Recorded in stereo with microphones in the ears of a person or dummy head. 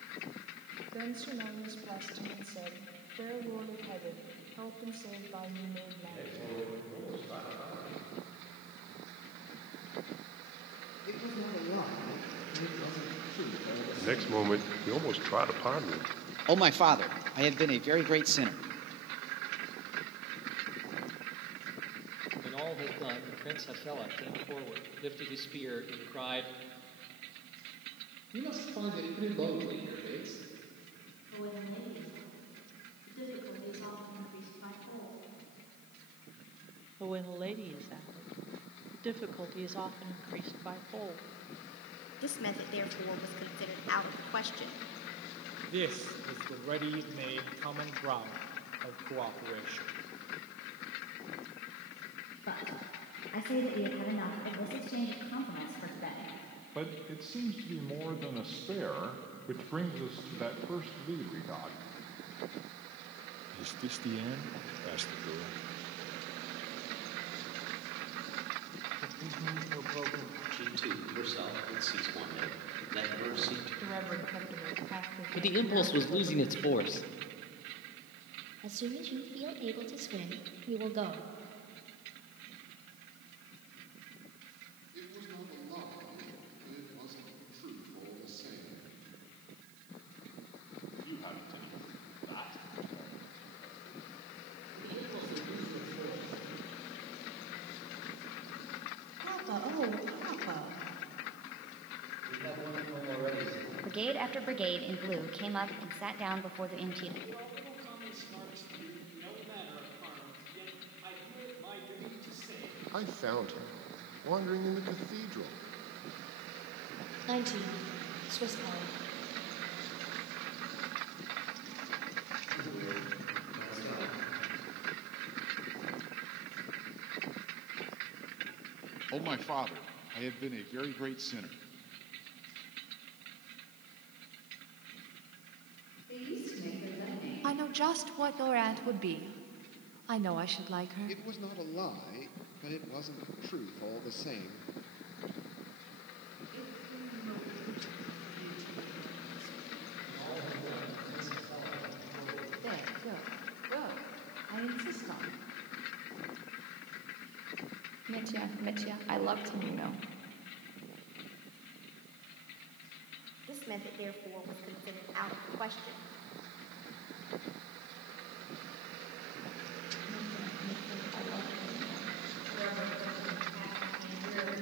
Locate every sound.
0.9 s a woman speaking: 20° right (ahead or behind), 2.5 m
6.0 s a man speaking: centre (ahead or behind), 7.5 m
11.1 s a man speaking: 60° left (ahead or behind), 1.9 m
13.9 s a man speaking: centre (ahead or behind), 1.0 m
16.5 s a man speaking: 35° right (ahead or behind), 0.6 m
22.4 s a man speaking: 5° right (ahead or behind), 2 m
28.3 s a man speaking: 35° right (ahead or behind), 3 m
31.3 s a woman speaking: 90° left, 5.5 m
37.0 s a woman speaking: 10° right (ahead or behind), 1.0 m
42.2 s a woman speaking: 65° left (ahead or behind), 1.0 m
45.7 s a man speaking: 35° right (ahead or behind), 1.1 m
52.5 s a woman speaking: 55° left (ahead or behind), 1.9 m
56.8 s a man speaking: centre (ahead or behind), 1.6 m
63.5 s a man speaking: 30° right (ahead or behind), 0.7 m
69.0 s a man speaking: 25° right (ahead or behind), 1.8 m
70.5 s a man speaking: 40° right (ahead or behind), 4.5 m
73.8 s a woman speaking: 10° right (ahead or behind), 2 m
75.3 s a man speaking: 40° left (ahead or behind), 1.0 m
78.6 s a woman speaking: 45° right (ahead or behind), 2 m
84.9 s a man speaking: 60° right (ahead or behind), 4.5 m
91.0 s a man speaking: 20° left (ahead or behind), 3 m
94.8 s a man speaking: 65° right (ahead or behind), 5 m
99.2 s a woman speaking: 55° right (ahead or behind), 3.5 m
102.2 s a man speaking: 20° right (ahead or behind), 7.5 m
103.8 s a woman speaking: 5° right (ahead or behind), 1.6 m
107.2 s a man speaking: 20° right (ahead or behind), 5.5 m
112.9 s a man speaking: 70° right (ahead or behind), 1.6 m
117.3 s a woman speaking: 45° right (ahead or behind), 3.5 m
122.5 s a man speaking: 75° left (ahead or behind), 7 m
129.1 s a man speaking: centre (ahead or behind), 0.8 m
136.1 s a woman speaking: 65° left (ahead or behind), 6.5 m
137.4 s a woman speaking: 50° right (ahead or behind), 1.1 m
141.1 s a man speaking: 45° left (ahead or behind), 1.2 m
146.5 s a woman speaking: 75° right (ahead or behind), 4.5 m
150.1 s a man speaking: 85° right, 9.5 m
152.6 s a woman speaking: 60° right (ahead or behind), 1.8 m
158.1 s a woman speaking: 40° right (ahead or behind), 1.6 m
163.5 s a woman speaking: 20° right (ahead or behind), 2.5 m
170.1 s a woman speaking: 10° left (ahead or behind), 3 m
172.5 s a woman speaking: 60° right (ahead or behind), 6.5 m